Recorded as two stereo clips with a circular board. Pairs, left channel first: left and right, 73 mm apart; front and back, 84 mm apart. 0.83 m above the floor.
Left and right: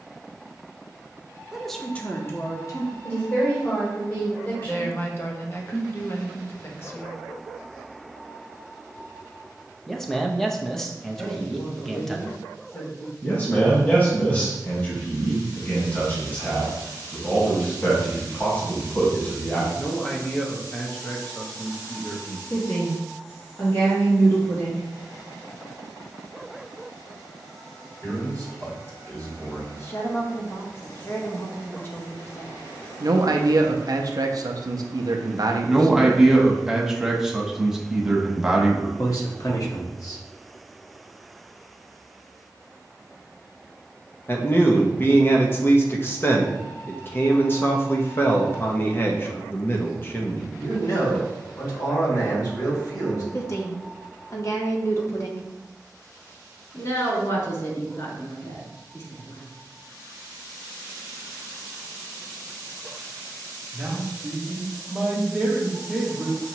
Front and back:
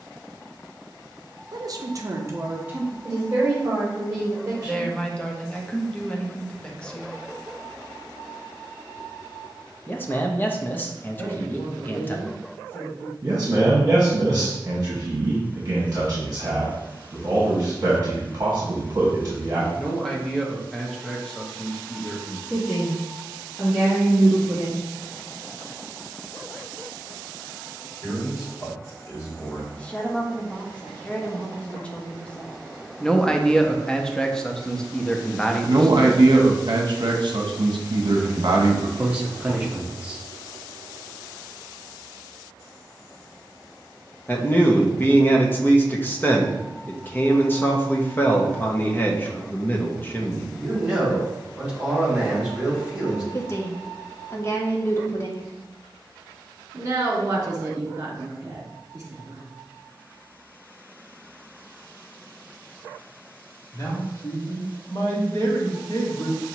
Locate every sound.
1.5 s a woman speaking: 170° right, 0.6 m; by 2.9 s 110° left, 0.9 m
3.0 s a woman speaking: 125° left, 1.2 m
4.6 s a woman speaking: 70° left, 0.7 m
9.9 s a man speaking: 15° left, 0.5 m
11.2 s a man speaking: 55° left, 1.4 m
13.2 s a man speaking: 135° left, 1.3 m
19.8 s a man speaking: 70° left, 0.8 m
22.5 s a woman speaking: 85° left, 1.2 m
28.0 s a man speaking: 40° left, 2 m
29.7 s a woman speaking: 65° left, 0.8 m
33.0 s a man speaking: 80° right, 0.5 m
35.6 s a man speaking: 175° right, 0.8 m
39.0 s a man speaking: 105° left, 0.9 m
44.3 s a man speaking: 50° left, 0.7 m
50.6 s a man speaking: 105° left, 2 m
53.3 s a woman speaking: 50° left, 0.8 m
56.7 s a woman speaking: 130° left, 1.5 m
63.7 s a man speaking: 5° right, 1.2 m